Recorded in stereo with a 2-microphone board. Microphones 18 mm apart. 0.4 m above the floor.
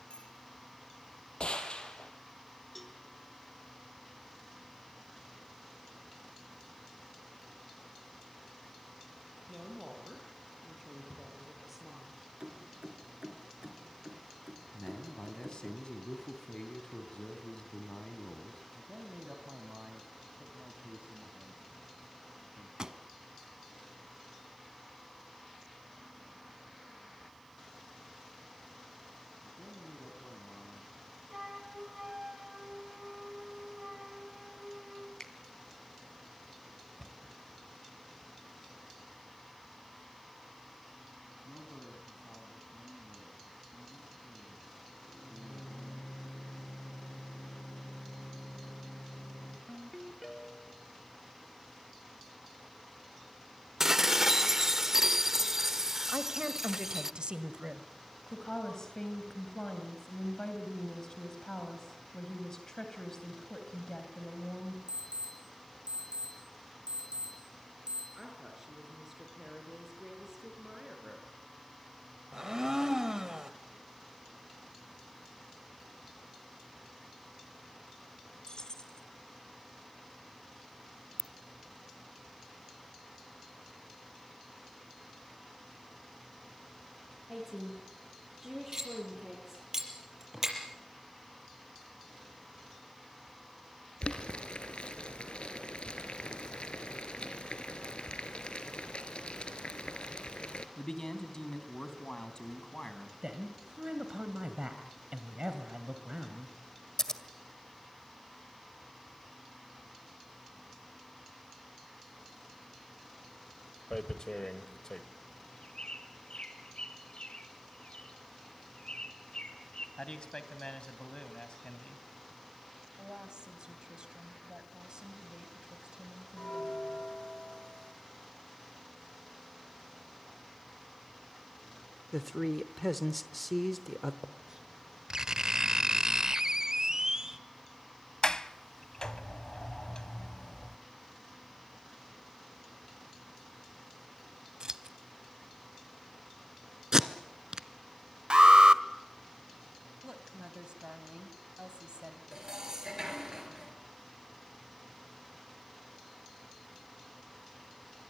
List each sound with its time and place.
0.1 s a bicycle bell: 70° left (ahead or behind), 6.5 m
1.4 s a gunshot: 65° left (ahead or behind), 3 m
2.8 s a cowbell: 5° left (ahead or behind), 3 m
9.5 s a woman speaking: 15° right (ahead or behind), 8 m
11.1 s a cupboard door: 25° right (ahead or behind), 5.5 m
12.4 s keys jangling: 55° right (ahead or behind), 3.5 m
14.7 s a man speaking: 45° left (ahead or behind), 3 m
18.8 s a man speaking: 65° right (ahead or behind), 2.5 m
22.8 s a pop: 40° right (ahead or behind), 1.0 m
29.4 s a man speaking: 45° left (ahead or behind), 3 m
31.3 s a flute: 25° right (ahead or behind), 3.5 m
35.2 s a finger snap: 40° left (ahead or behind), 3 m
37.0 s a cupboard door: 5° left (ahead or behind), 1.5 m
41.4 s a man speaking: 30° left (ahead or behind), 4 m
45.0 s a microwave: 65° left (ahead or behind), 6 m
49.7 s a ringtone: 5° left (ahead or behind), 3 m
53.8 s dishes clattering: 25° right (ahead or behind), 0.5 m
56.1 s a woman speaking: 60° right (ahead or behind), 1.5 m
58.3 s a woman speaking: 30° left (ahead or behind), 2.5 m
64.9 s an alarm: 60° right (ahead or behind), 8 m
68.2 s a woman speaking: 25° right (ahead or behind), 7.5 m
72.3 s a blender: 30° right (ahead or behind), 2 m
78.5 s keys jangling: 40° left (ahead or behind), 2.5 m
81.2 s a ringtone: 75° right (ahead or behind), 0.7 m
87.3 s a woman speaking: 20° right (ahead or behind), 7 m
88.7 s cutlery clinking: 25° right (ahead or behind), 5 m
94.0 s boiling: 85° left, 2.5 m
100.8 s a man speaking: 45° left (ahead or behind), 4 m
103.2 s a woman speaking: 55° right (ahead or behind), 2.5 m
107.0 s scissors: 30° left (ahead or behind), 1.7 m
113.9 s tearing paper: 40° left (ahead or behind), 1.8 m
115.3 s a bird: 75° left (ahead or behind), 2 m
120.0 s a man speaking: 55° left (ahead or behind), 2.5 m
123.0 s a woman speaking: 50° right (ahead or behind), 3 m
126.4 s a bell: 65° left (ahead or behind), 3 m
132.1 s a man speaking: 5° left (ahead or behind), 0.9 m
134.2 s writing: 40° right (ahead or behind), 0.9 m
138.2 s a sliding door: 40° left (ahead or behind), 0.7 m
144.6 s scissors: 40° right (ahead or behind), 0.9 m
146.9 s tape being pulled: 35° right (ahead or behind), 1.0 m
148.3 s an alarm: 55° right (ahead or behind), 1.2 m
150.0 s a woman speaking: 65° right (ahead or behind), 2.5 m
152.3 s dishes clattering: 40° right (ahead or behind), 4.5 m